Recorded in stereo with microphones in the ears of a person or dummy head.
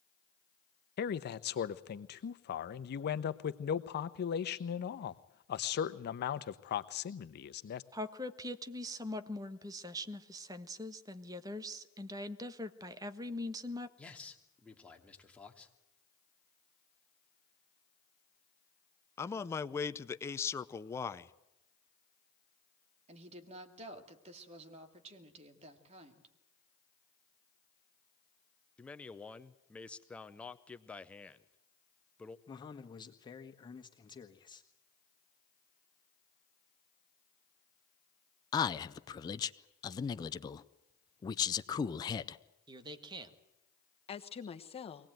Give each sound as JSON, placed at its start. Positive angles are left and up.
{"t": 1.0, "sound": "a man speaking", "side_deg": 50, "distance_m": 0.9}
{"t": 7.9, "sound": "a woman speaking", "side_deg": -20, "distance_m": 1.2}
{"t": 14.0, "sound": "a man speaking", "side_deg": 10, "distance_m": 2.5}
{"t": 19.2, "sound": "a man speaking", "side_deg": 15, "distance_m": 0.8}
{"t": 23.1, "sound": "a woman speaking", "side_deg": -35, "distance_m": 2.0}
{"t": 28.8, "sound": "a man speaking", "side_deg": 5, "distance_m": 0.7}
{"t": 32.5, "sound": "a man speaking", "side_deg": 25, "distance_m": 1.4}
{"t": 38.5, "sound": "a man speaking", "side_deg": 20, "distance_m": 0.7}
{"t": 42.7, "sound": "a man speaking", "side_deg": -25, "distance_m": 1.8}
{"t": 44.1, "sound": "a woman speaking", "side_deg": 25, "distance_m": 1.2}